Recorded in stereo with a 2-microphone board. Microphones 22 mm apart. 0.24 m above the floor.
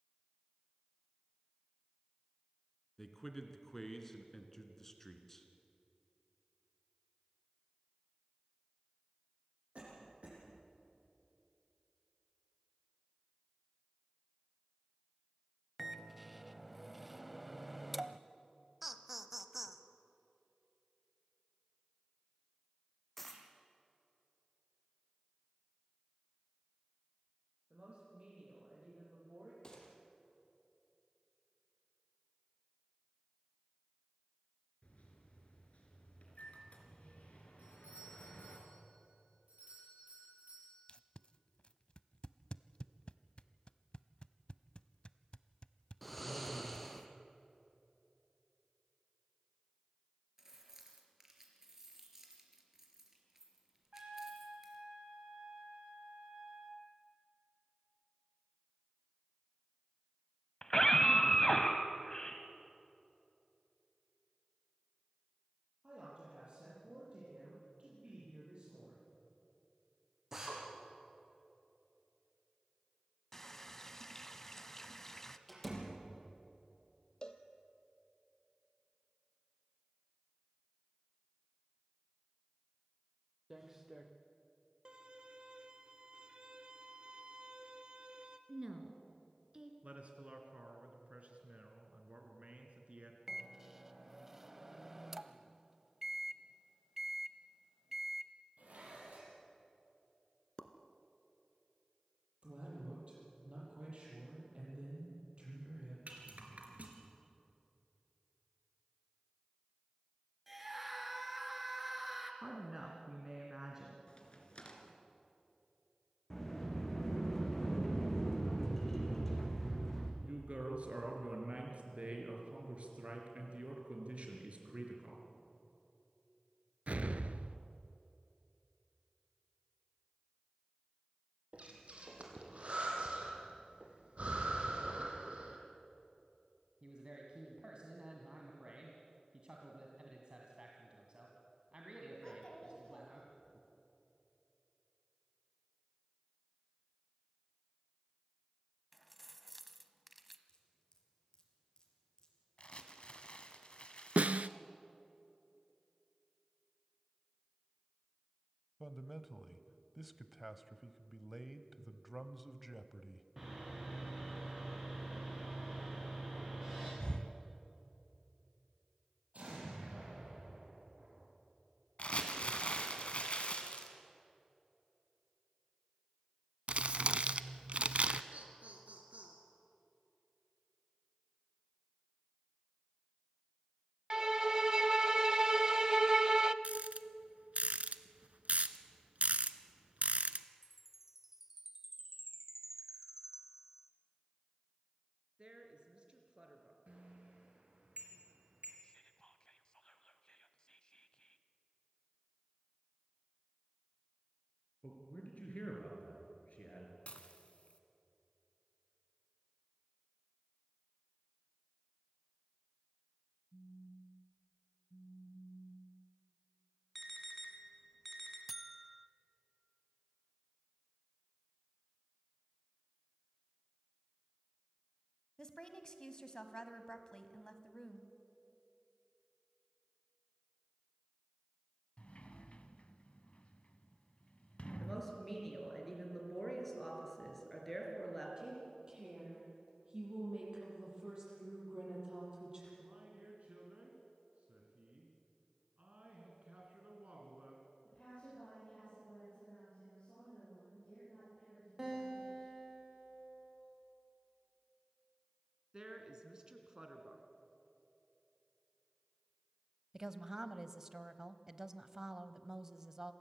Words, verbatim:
They quitted the quays and entered the streets. The most menial and even laborious. I ought to have sent word to him to be here this morning. Dexter. No. It... Let us fill our car with the precious mineral and what remains at the end. Glad looked, not quite sure, and then turned her head. Hard enough, we may imagine. You girls are on your ninth day of hunger strike and your condition is critical. He was a very keen person, and I'm afraid, he chuckled with evident satisfaction to himself. I'm really afraid, Mister Glenno. Fundamentally, this catastrophe could be laid to the drums of jeopardy. There is Mister Clutterbuck. Well, where did you hear about that? She added. Miss Brayton excused herself rather abruptly and left the room. The most menial and even laborious offices are therefore left. Take care. He will make of the first through Grenatot which... My dear children, said he, I have captured a waddle-dug. The passer-by cast a glance around him, saw no one, dared not peer to... There is Mister Clutterbuck. Because Muhammad is historical, it does not follow that Moses is all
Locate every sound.
3.0 s a man speaking: 15° left (ahead or behind), 2.5 m
9.8 s a cough: 55° right (ahead or behind), 9 m
15.8 s a microwave: 5° right (ahead or behind), 0.7 m
18.8 s laughter: 10° right (ahead or behind), 1.1 m
23.2 s a dropped coin: 5° left (ahead or behind), 2.5 m
27.7 s a woman speaking: 50° right (ahead or behind), 9 m
29.6 s a gunshot: 35° left (ahead or behind), 3 m
34.8 s a microwave: 65° left (ahead or behind), 3.5 m
37.6 s a doorbell: 70° right (ahead or behind), 9 m
40.9 s tape being pulled: 45° left (ahead or behind), 0.5 m
46.0 s snoring: 5° left (ahead or behind), 1.9 m
50.4 s keys jangling: 15° right (ahead or behind), 3.5 m
53.9 s a trumpet: 70° right (ahead or behind), 4.5 m
60.6 s a scream: 25° left (ahead or behind), 1.1 m
65.8 s a man speaking: 45° right (ahead or behind), 6.5 m
70.3 s a drill: 20° right (ahead or behind), 8 m
73.3 s a running tap: 15° left (ahead or behind), 1.0 m
75.5 s a door slam: 5° left (ahead or behind), 6 m
77.2 s a cowbell: 35° left (ahead or behind), 1.3 m
83.5 s footsteps: 20° right (ahead or behind), 2 m
84.8 s a violin: 40° right (ahead or behind), 1.2 m
88.5 s a woman speaking: 30° right (ahead or behind), 3 m
89.8 s a man speaking: 65° right (ahead or behind), 3 m
93.3 s a microwave: 15° right (ahead or behind), 0.8 m
98.6 s dishes clattering: 80° right, 4.5 m
100.6 s a pop: 40° left (ahead or behind), 1.2 m
102.4 s a man speaking: 55° right (ahead or behind), 8.5 m
106.1 s a rattle: 70° right (ahead or behind), 3 m
110.5 s a scream: 5° right (ahead or behind), 3.5 m
112.4 s a woman speaking: 20° right (ahead or behind), 2.5 m
114.1 s a crack: 45° left (ahead or behind), 2.5 m
116.3 s a sliding door: 15° left (ahead or behind), 3 m
120.2 s a woman speaking: 60° right (ahead or behind), 3.5 m
126.9 s an explosion: 70° right (ahead or behind), 0.7 m
131.5 s breathing: 60° right (ahead or behind), 3.5 m
136.8 s a man speaking: 45° right (ahead or behind), 2 m
142.2 s a child speaking: 35° left (ahead or behind), 4 m
148.9 s keys jangling: centre (ahead or behind), 1.1 m
150.5 s dripping: 35° left (ahead or behind), 4 m
152.6 s crumpling: 45° left (ahead or behind), 1.7 m
154.2 s a snare drum: 75° right (ahead or behind), 0.5 m
158.8 s a man speaking: 5° right (ahead or behind), 1.0 m
163.4 s sawing: 15° right (ahead or behind), 8.5 m
167.0 s breathing: 40° left (ahead or behind), 1.3 m
169.3 s an explosion: 70° right (ahead or behind), 6.5 m
172.0 s crumpling: 55° left (ahead or behind), 2.5 m
176.7 s crumpling: 60° right (ahead or behind), 0.7 m
178.3 s laughter: 75° right (ahead or behind), 3 m
184.1 s a violin: 30° right (ahead or behind), 0.6 m
186.6 s a rattle: 70° right (ahead or behind), 0.7 m
190.6 s a chime: 15° right (ahead or behind), 0.8 m
195.4 s a woman speaking: 45° right (ahead or behind), 3 m
196.9 s a bicycle bell: 65° right (ahead or behind), 3.5 m
198.8 s whispering: 35° left (ahead or behind), 1.2 m
204.8 s a man speaking: 70° left (ahead or behind), 5 m
207.1 s dishes clattering: 55° left (ahead or behind), 1.4 m
213.5 s a phone buzzing: 45° left (ahead or behind), 3 m
216.9 s an alarm: 5° left (ahead or behind), 3.5 m
218.5 s a buzzer: 5° right (ahead or behind), 0.6 m
225.4 s a woman speaking: 30° left (ahead or behind), 1.6 m
232.0 s a sliding door: 55° left (ahead or behind), 0.9 m
234.8 s a woman speaking: 5° left (ahead or behind), 5 m
238.4 s a woman speaking: 35° right (ahead or behind), 7 m
242.8 s a man speaking: 65° right (ahead or behind), 3 m
247.8 s a woman speaking: 40° left (ahead or behind), 9.5 m
251.8 s a guitar: 20° right (ahead or behind), 6.5 m
255.7 s a woman speaking: 30° right (ahead or behind), 2.5 m
259.9 s a woman speaking: 20° right (ahead or behind), 1.0 m